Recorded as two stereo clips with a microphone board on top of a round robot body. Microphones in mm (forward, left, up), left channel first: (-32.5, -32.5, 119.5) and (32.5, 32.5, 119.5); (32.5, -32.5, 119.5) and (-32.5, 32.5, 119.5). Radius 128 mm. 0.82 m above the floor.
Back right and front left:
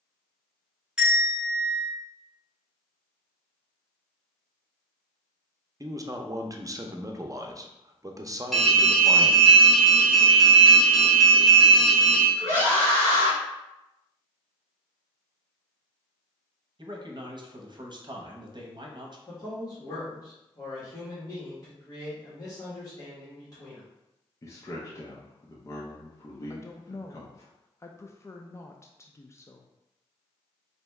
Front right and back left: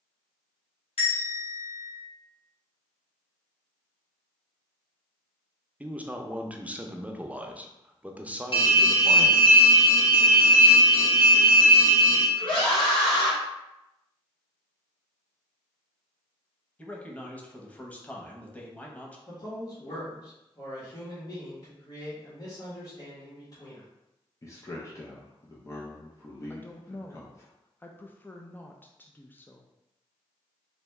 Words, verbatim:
He was not one to sentimentalize, but the sight of the defiant He recognized for the first time that they might not. Suppose words or a human being could create a misunderstanding between them. he stretched out with a murmur of I relief don't and know. comfort. I prefer not to do so.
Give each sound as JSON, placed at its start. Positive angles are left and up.
{"t": 1.0, "sound": "a bell", "azimuth_deg": -35, "distance_m": 2.0}
{"t": 5.8, "sound": "a man speaking", "azimuth_deg": 70, "distance_m": 0.7}
{"t": 8.5, "sound": "an alarm", "azimuth_deg": -45, "distance_m": 1.6}
{"t": 12.4, "sound": "a scream", "azimuth_deg": -70, "distance_m": 2.0}
{"t": 16.8, "sound": "a man speaking", "azimuth_deg": 25, "distance_m": 1.0}
{"t": 19.3, "sound": "a man speaking", "azimuth_deg": -80, "distance_m": 1.8}
{"t": 24.4, "sound": "a man speaking", "azimuth_deg": -90, "distance_m": 0.9}
{"t": 26.5, "sound": "a woman speaking", "azimuth_deg": -100, "distance_m": 0.6}